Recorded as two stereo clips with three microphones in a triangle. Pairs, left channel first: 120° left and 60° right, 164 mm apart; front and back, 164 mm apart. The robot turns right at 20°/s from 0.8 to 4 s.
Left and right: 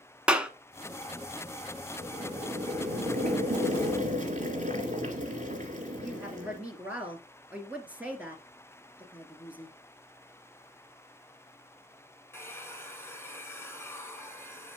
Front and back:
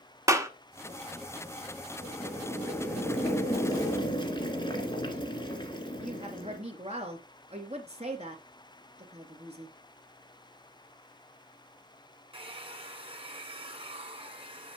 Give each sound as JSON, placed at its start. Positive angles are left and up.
{"t": 0.3, "sound": "a clap", "azimuth_deg": -135, "distance_m": 0.9}
{"t": 2.0, "sound": "boiling", "azimuth_deg": -95, "distance_m": 1.9}
{"t": 6.0, "sound": "a woman speaking", "azimuth_deg": -140, "distance_m": 2.0}
{"t": 12.3, "sound": "a hair dryer", "azimuth_deg": 180, "distance_m": 1.3}